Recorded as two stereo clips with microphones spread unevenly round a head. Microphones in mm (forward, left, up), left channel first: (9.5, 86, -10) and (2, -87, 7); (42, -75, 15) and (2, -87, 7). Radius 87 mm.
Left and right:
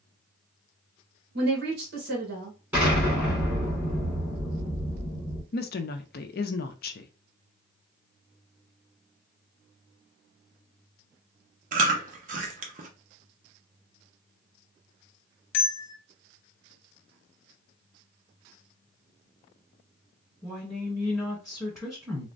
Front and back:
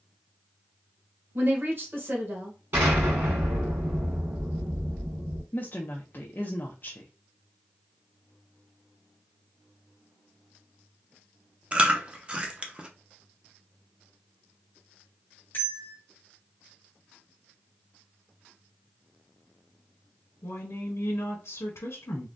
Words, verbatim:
When they reached the citadel... Mister Knightley, is not she? Why name ye not Sir Tristram?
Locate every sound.
1.4 s a woman speaking: 130° right, 1.3 m
2.7 s an explosion: 170° right, 1.8 m
5.5 s a woman speaking: 75° left, 0.5 m
11.7 s chewing: 125° right, 0.6 m
15.5 s a bell: 75° left, 0.6 m
20.4 s a woman speaking: 5° right, 1.0 m